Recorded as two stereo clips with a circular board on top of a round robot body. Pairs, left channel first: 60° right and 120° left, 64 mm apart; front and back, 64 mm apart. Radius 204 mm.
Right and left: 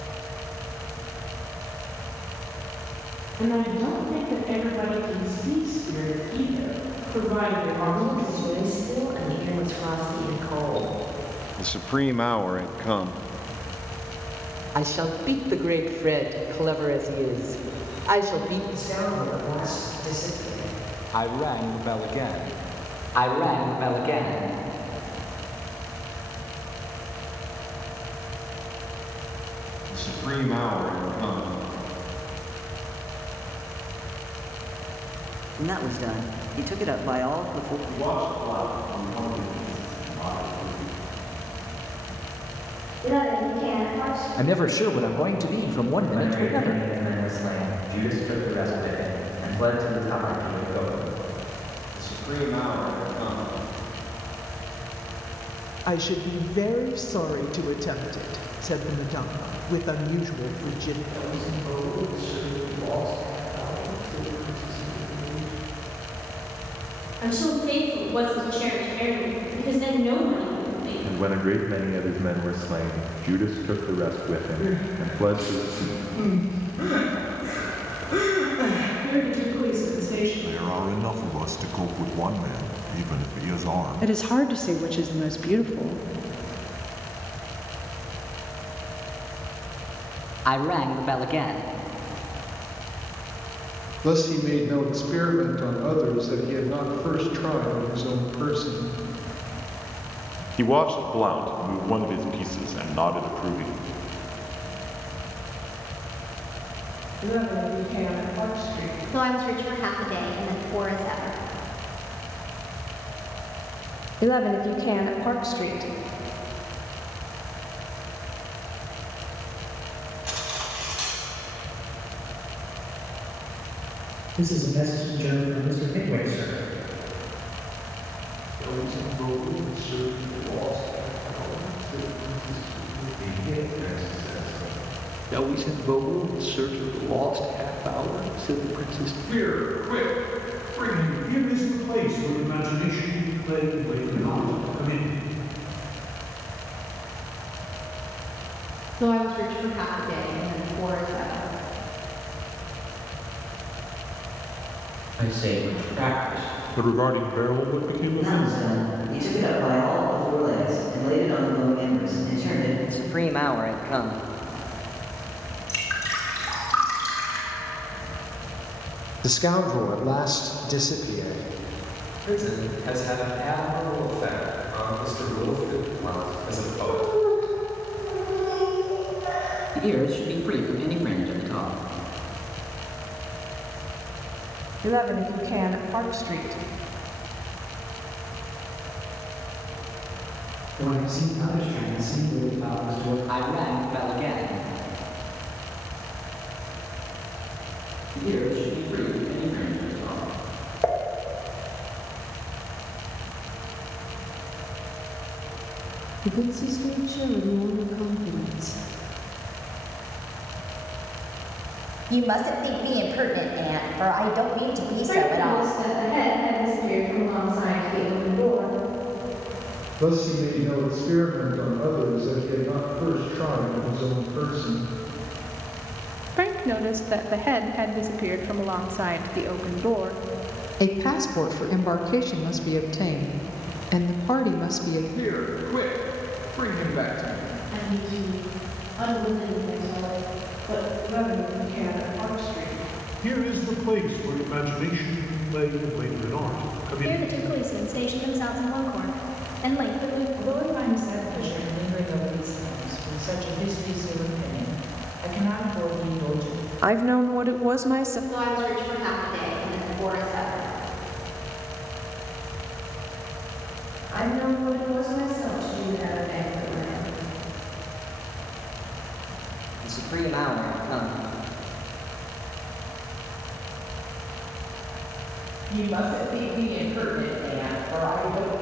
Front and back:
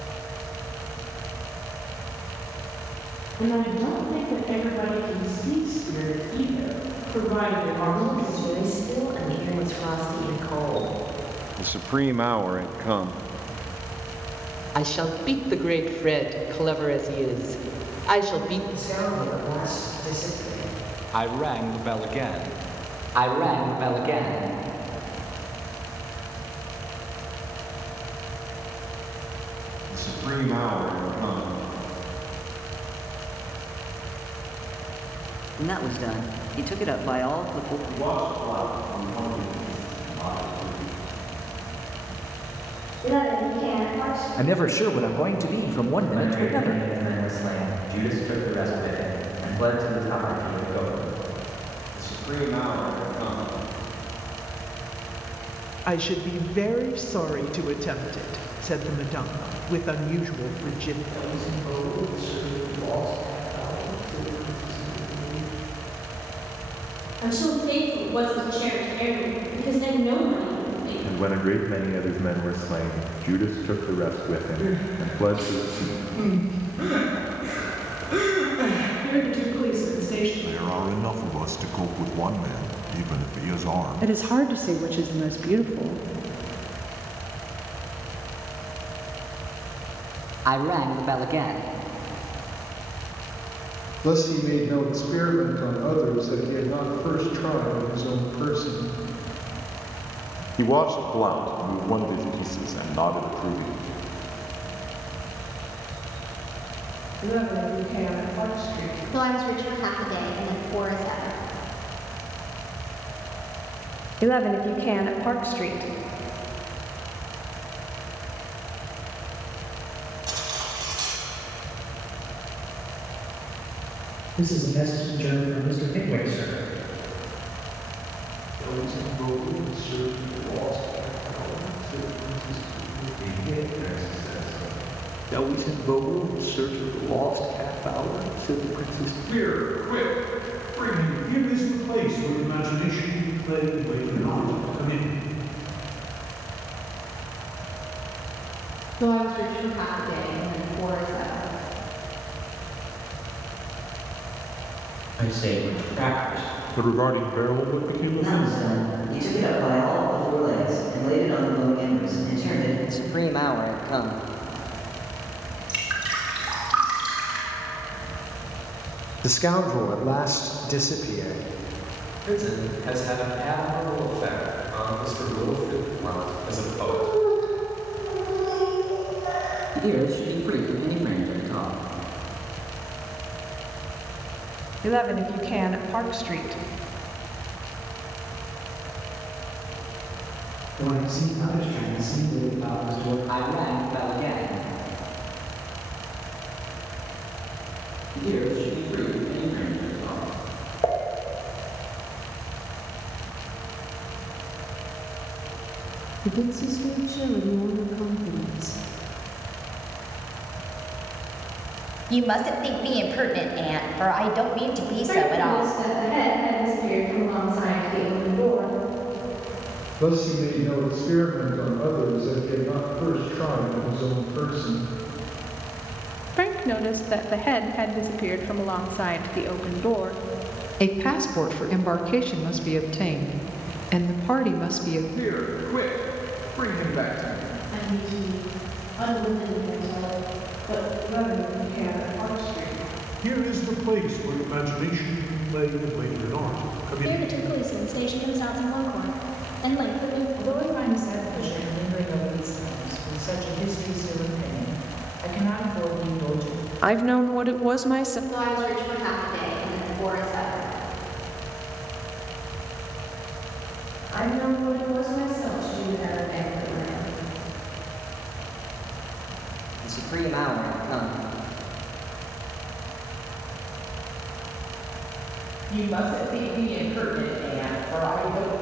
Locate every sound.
3.4 s a woman speaking: 10° left, 2 m; by 8.7 s 55° left, 4 m
7.8 s a woman speaking: 55° left, 2.5 m
11.6 s a man speaking: 130° right, 0.6 m
14.8 s a woman speaking: 80° left, 1.1 m
18.7 s a man speaking: 65° right, 4 m
21.1 s a man speaking: 85° right, 0.9 m
23.1 s a man speaking: 115° right, 1.6 m
29.9 s a man speaking: 130° right, 2 m
35.6 s a man speaking: 70° left, 0.9 m
37.9 s a man speaking: 35° right, 2.5 m
43.0 s a woman speaking: 35° left, 4 m
44.4 s a man speaking: 40° right, 0.8 m
46.0 s a man speaking: 30° right, 3 m
51.9 s a man speaking: 45° right, 2.5 m
55.9 s a woman speaking: 75° right, 0.6 m
61.1 s a man speaking: 20° left, 4 m
67.2 s a woman speaking: 10° left, 4 m
71.0 s a man speaking: 60° left, 0.6 m
74.6 s crying: 95° right, 2.5 m
79.0 s a woman speaking: 65° left, 3.5 m
80.4 s a man speaking: 145° left, 0.9 m
84.0 s a woman speaking: 135° right, 0.8 m
90.5 s a man speaking: 135° right, 0.8 m
94.0 s a man speaking: 25° left, 1.7 m
100.6 s a man speaking: 15° left, 1.0 m
107.2 s a woman speaking: 30° right, 3 m
109.1 s a woman speaking: straight ahead, 1.7 m
114.2 s a woman speaking: 60° right, 1.1 m
120.3 s cutlery clinking: 155° right, 1.0 m
124.4 s a man speaking: 65° left, 4.5 m
128.6 s a man speaking: 10° right, 3 m
133.2 s a man speaking: 45° left, 3 m
135.3 s a man speaking: 50° left, 1.4 m
139.3 s a man speaking: 25° left, 4 m
141.3 s a man speaking: 15° right, 3.5 m
144.2 s a drawer: 45° left, 0.6 m
149.0 s a woman speaking: 20° left, 1.2 m
155.2 s a man speaking: 50° left, 3.5 m
156.8 s a man speaking: 35° right, 0.9 m
158.1 s a man speaking: 20° right, 4 m
162.8 s a man speaking: 10° left, 0.7 m
165.7 s dripping: 105° right, 2.5 m
169.2 s a man speaking: 55° right, 0.8 m
172.2 s a man speaking: 95° right, 3 m
176.9 s laughter: 5° left, 2.5 m
179.8 s a man speaking: 140° right, 1.8 m
184.8 s a woman speaking: 100° left, 1.2 m
190.8 s a man speaking: 15° left, 3.5 m
193.3 s a man speaking: 35° left, 2.5 m
198.2 s a man speaking: 10° right, 3 m
200.8 s dishes clattering: 5° left, 0.8 m
206.2 s a woman speaking: 35° right, 0.9 m
212.1 s a woman speaking: 80° left, 1.4 m
215.1 s a woman speaking: 70° right, 4 m
220.0 s a man speaking: 65° left, 1.7 m
226.4 s a woman speaking: 65° left, 0.8 m
230.8 s a woman speaking: 70° right, 0.9 m
235.2 s a man speaking: 45° right, 1.7 m
237.7 s a woman speaking: 40° left, 2.5 m
241.0 s a woman speaking: 25° left, 3.5 m
243.2 s a man speaking: 125° right, 1.4 m
247.0 s a woman speaking: 5° right, 1.5 m
250.4 s a woman speaking: 55° left, 2.5 m
256.8 s a woman speaking: 95° left, 0.7 m
258.3 s a woman speaking: 45° left, 3 m
264.1 s a woman speaking: 20° left, 3.5 m
269.8 s a man speaking: 35° right, 1.6 m
275.7 s a woman speaking: 70° left, 2.0 m